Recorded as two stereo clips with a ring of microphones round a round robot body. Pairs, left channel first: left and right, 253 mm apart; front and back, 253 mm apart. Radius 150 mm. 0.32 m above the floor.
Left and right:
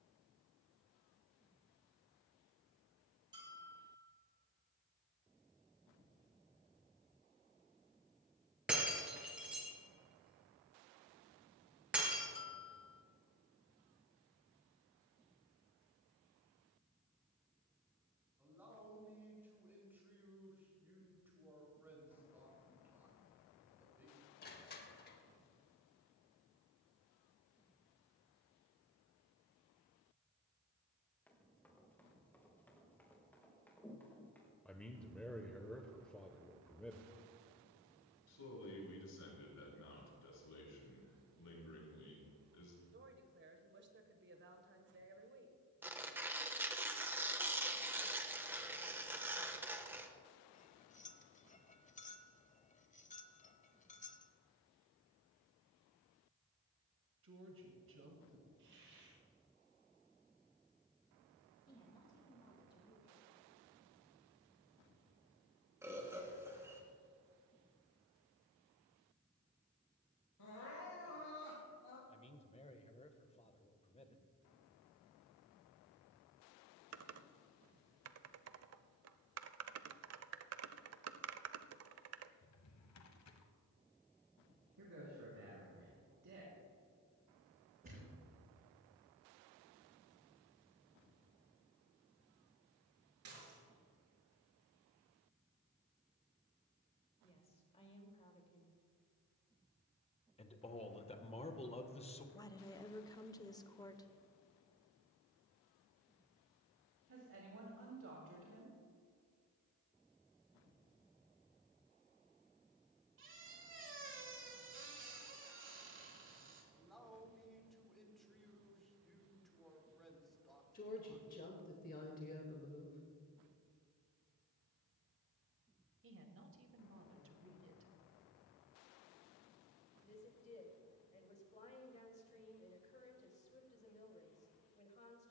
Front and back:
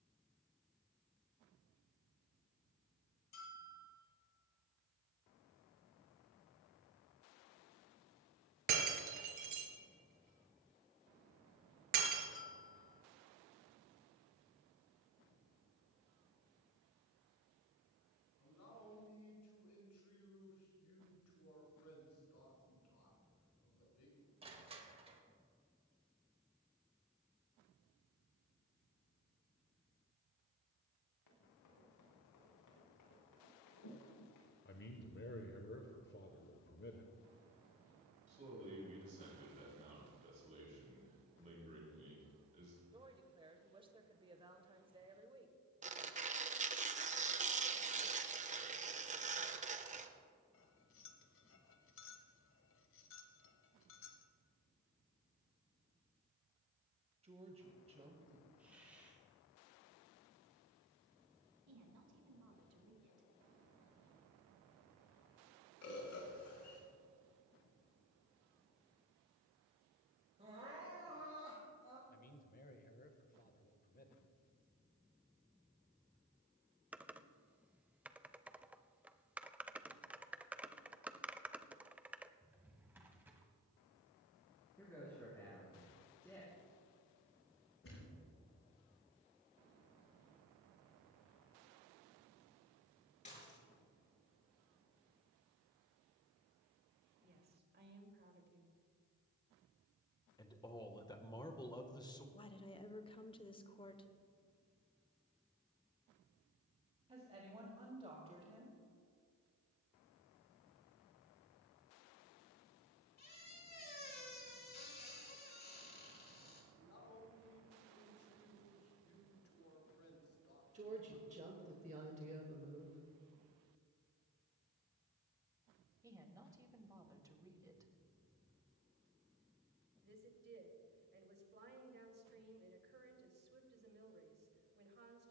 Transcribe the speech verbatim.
Allow me to introduce you to our friend Scott and Todd, the big dogs. I mean to marry her if her father will permit it. Slowly we descended that mountain of desolation. Lingeringly, as Dory declared he wished there could be a Valentine's Day every week. Georgie jumped the beach. And not even know what to do with it. I mean to marry her if her father will permit it. Here goes your average day. Yes, I am proud of you. And all that marble of the soul. Why did I ever come to this court? Has anyone undoctored him? Allow me to introduce you to our friend Scott. Georgie jumped at the idea of a move. He had not even bothered to read it. This it did, and was flying downstream in a current as swift as a mill race when Hans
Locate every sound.
3.3 s a bell: 15° right, 3.5 m
8.7 s breaking glass: 175° right, 2.5 m
12.3 s a bell: 35° left, 0.8 m
18.4 s a man speaking: 10° right, 5.5 m
24.4 s crushing: 120° left, 1.7 m
31.3 s running footsteps: 5° left, 3.5 m
34.6 s a man speaking: 5° left, 1.1 m
38.3 s a man speaking: 115° left, 5 m
42.9 s a woman speaking: 115° right, 1.3 m
45.8 s tearing paper: 165° right, 1.1 m
50.5 s cutlery clinking: 30° left, 1.2 m
57.2 s a woman speaking: 120° right, 1.7 m
58.6 s a hiss: 95° right, 4.5 m
61.7 s a woman speaking: 165° left, 4 m
65.8 s a bird: 10° right, 3.5 m
70.4 s crying: 110° left, 5 m
72.1 s a man speaking: 35° left, 1.3 m
76.9 s typing on a keyboard: 95° right, 0.6 m
82.4 s a drawer: 100° left, 1.3 m
84.8 s a man speaking: 80° right, 4 m
87.8 s a thud: 35° right, 6 m
93.2 s dishes clattering: 65° right, 4 m
97.2 s a woman speaking: 150° left, 1.9 m
100.4 s a man speaking: 55° left, 1.2 m
102.3 s a woman speaking: 35° left, 0.9 m
107.1 s a woman speaking: 115° right, 2.5 m
113.2 s a squeak: 50° right, 3.5 m
116.7 s a man speaking: straight ahead, 3 m
120.7 s a woman speaking: 130° left, 1.7 m
126.0 s a woman speaking: 105° right, 2.0 m
130.0 s a woman speaking: 145° left, 2 m